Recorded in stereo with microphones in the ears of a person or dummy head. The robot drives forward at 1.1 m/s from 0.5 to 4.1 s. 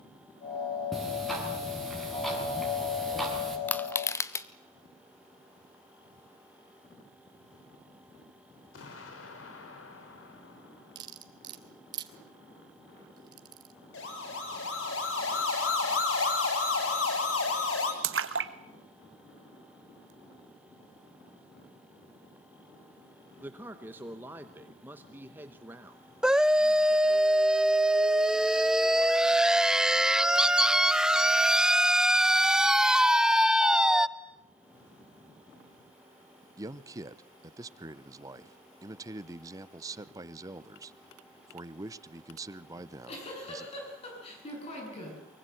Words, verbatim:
The carcass or live bait must be hedged round. Young Kit, at this period of his life, imitated the example set by his elders, for he wished to be considered by them as a... You're quite good.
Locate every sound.
0.9 s ticking: 5° left (ahead or behind), 8.5 m
3.7 s crushing: 15° left (ahead or behind), 1.4 m; by 4.5 s 20° left (ahead or behind), 1.0 m
8.7 s an explosion: 85° left, 4 m
10.9 s cutlery clinking: 25° right (ahead or behind), 2.5 m
13.9 s a siren: 75° left (ahead or behind), 7.5 m; by 17.9 s 70° left (ahead or behind), 4.5 m
18.0 s a splash: 70° right (ahead or behind), 1.3 m
23.4 s a man speaking: 10° right (ahead or behind), 1.0 m
26.2 s a scream: 5° right (ahead or behind), 0.7 m
36.6 s a man speaking: 20° right (ahead or behind), 0.6 m
42.8 s a giggle: 40° left (ahead or behind), 9.5 m